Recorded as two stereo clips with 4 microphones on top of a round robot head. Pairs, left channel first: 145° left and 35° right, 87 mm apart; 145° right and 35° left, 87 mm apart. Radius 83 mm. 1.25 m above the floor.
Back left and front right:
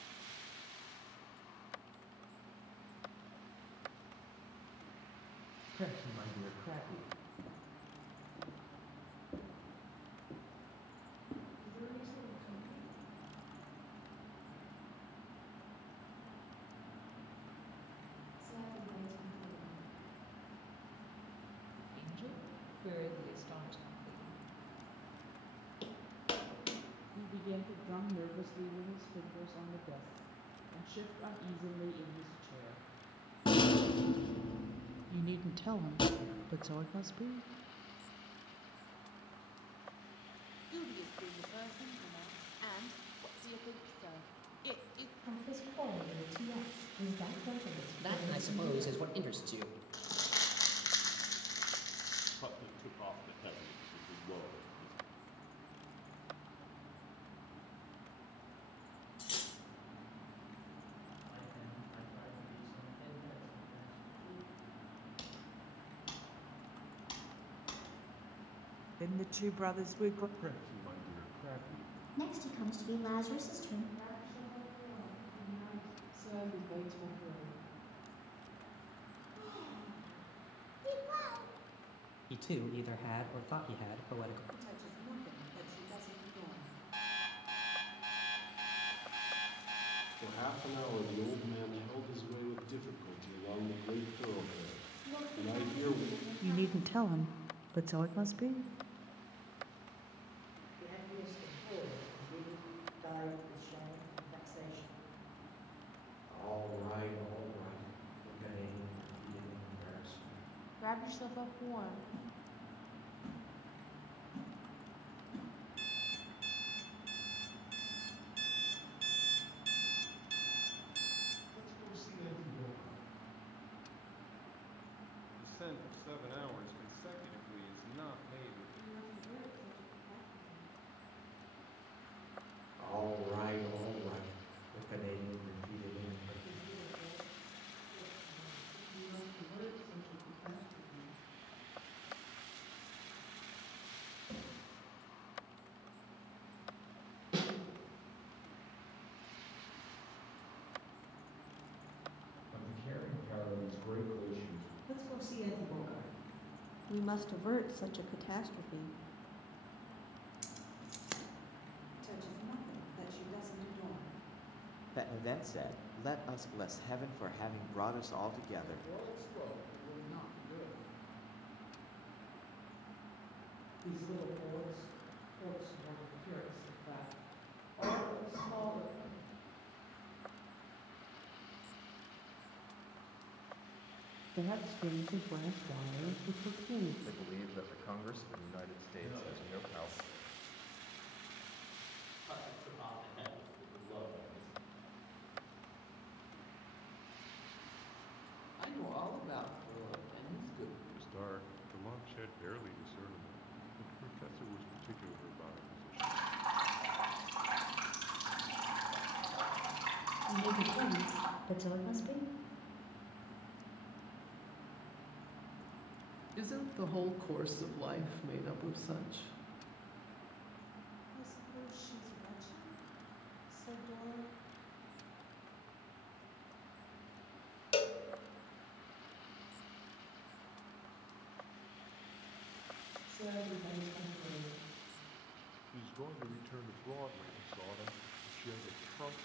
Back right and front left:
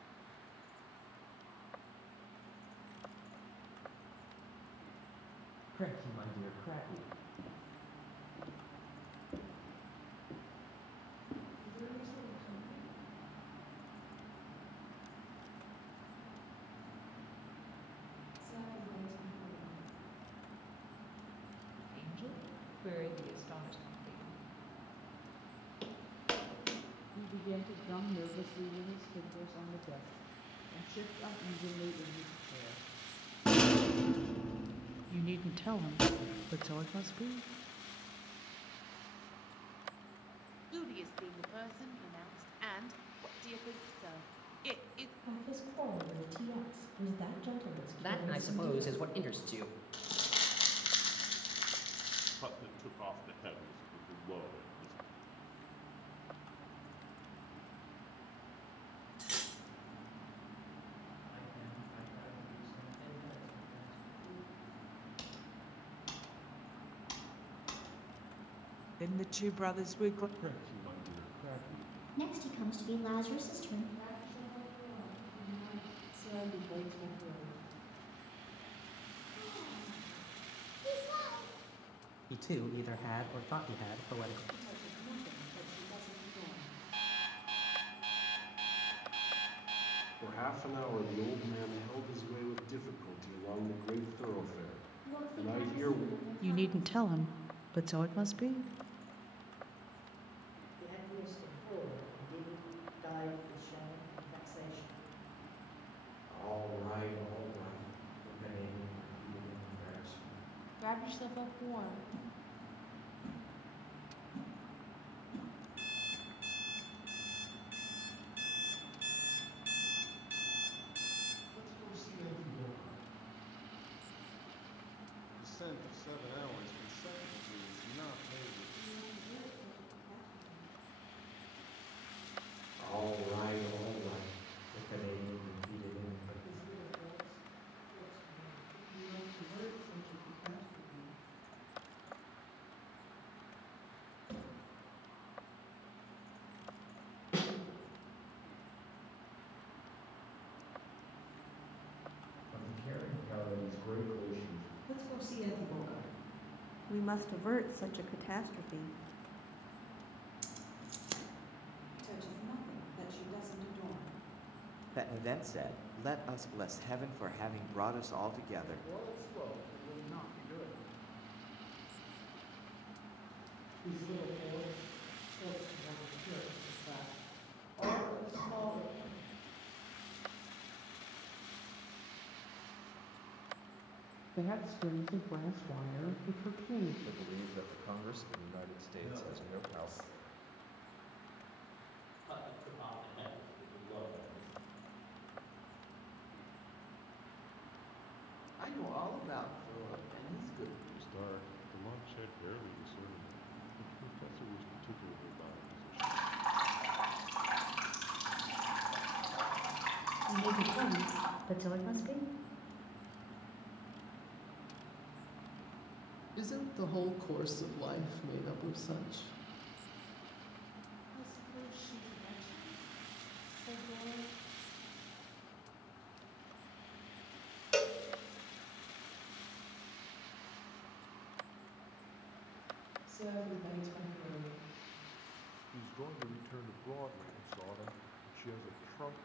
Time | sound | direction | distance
5.8 | a man speaking | 95° right | 0.9 m
7.4 | footsteps | 25° right | 1.5 m
11.6 | a woman speaking | 175° left | 5 m
18.4 | a woman speaking | 160° right | 5.5 m
21.8 | a woman speaking | 40° right | 1.8 m
25.8 | hammering | 140° left | 1.0 m
27.1 | a woman speaking | 80° right | 0.7 m
33.5 | a rattle | 140° left | 0.6 m
35.1 | a woman speaking | 40° right | 0.5 m
40.7 | a woman speaking | 120° left | 0.6 m
45.2 | a woman speaking | 20° left | 1.4 m
48.0 | a man speaking | 70° right | 1.0 m
49.9 | crumpling | 165° right | 1.1 m
52.4 | a man speaking | 125° left | 0.6 m
59.2 | cutlery clinking | 120° left | 0.7 m
61.3 | a man speaking | 165° right | 5 m
65.2 | typing on a keyboard | 175° left | 1.8 m
69.0 | a woman speaking | 60° right | 0.5 m
70.4 | a man speaking | 15° left | 0.6 m
72.2 | a woman speaking | 160° right | 1.4 m
74.0 | a woman speaking | 175° right | 5 m
76.1 | a woman speaking | 75° right | 2.5 m
79.2 | a gasp | 95° right | 1.1 m
80.8 | a child speaking | 105° right | 1.3 m
82.3 | a man speaking | 165° left | 0.6 m
84.5 | a woman speaking | 95° right | 2.5 m
86.9 | an alarm clock | 10° left | 1.2 m
90.2 | a man speaking | 160° left | 1.2 m
95.0 | a woman speaking | 110° right | 3 m
96.4 | a woman speaking | 40° right | 0.5 m
100.8 | a man speaking | 90° right | 3 m
106.3 | a man speaking | 170° left | 2.0 m
110.8 | a woman speaking | 170° right | 1.0 m
112.1 | a whoosh | 125° right | 3.5 m
115.8 | an alarm clock | 30° right | 1.2 m
121.5 | a man speaking | 165° left | 5 m
125.3 | a man speaking | 105° right | 1.0 m
128.8 | a woman speaking | 140° right | 1.8 m
132.8 | a man speaking | 95° right | 2.5 m
136.4 | a man speaking | 165° left | 4 m
138.9 | a woman speaking | 175° left | 4.5 m
144.3 | a thud | 40° right | 3 m
147.3 | a snare drum | 75° right | 2.5 m
152.5 | a man speaking | 165° left | 6 m
154.9 | a man speaking | 155° right | 2.5 m
156.9 | a woman speaking | 155° left | 0.7 m
160.4 | keys jangling | 45° left | 0.8 m
161.9 | a woman speaking | 175° right | 3 m
164.9 | a man speaking | 95° left | 0.5 m
168.6 | a man speaking | 150° left | 1.3 m
173.8 | a man speaking | 175° left | 1.9 m
177.8 | a cough | 155° right | 4.5 m
184.4 | a woman speaking | 80° right | 0.7 m
187.1 | a man speaking | 65° left | 0.8 m
188.9 | a man speaking | 165° right | 5.5 m
192.2 | a man speaking | 125° right | 3 m
198.6 | a woman speaking | 165° left | 1.4 m
200.8 | a man speaking | 140° right | 0.5 m
206.0 | dripping | 60° right | 3 m
210.3 | a woman speaking | 145° left | 1.2 m
216.4 | a woman speaking | 110° right | 1.2 m
221.1 | a woman speaking | 170° right | 1.4 m
227.7 | a cowbell | 135° left | 0.6 m
233.1 | a woman speaking | 20° right | 2.5 m
235.7 | a man speaking | 105° right | 0.6 m